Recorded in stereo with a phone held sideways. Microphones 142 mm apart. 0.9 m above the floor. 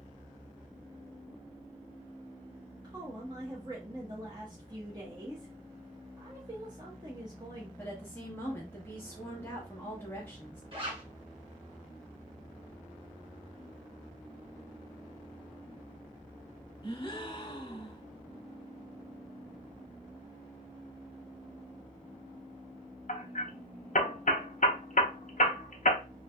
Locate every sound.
2.8 s a woman speaking: 30° right (ahead or behind), 0.8 m
7.8 s a woman speaking: 15° left (ahead or behind), 1.0 m
10.7 s a zipper: 40° right (ahead or behind), 2 m
16.8 s a gasp: 30° left (ahead or behind), 0.9 m
23.1 s hammering: 60° left (ahead or behind), 0.6 m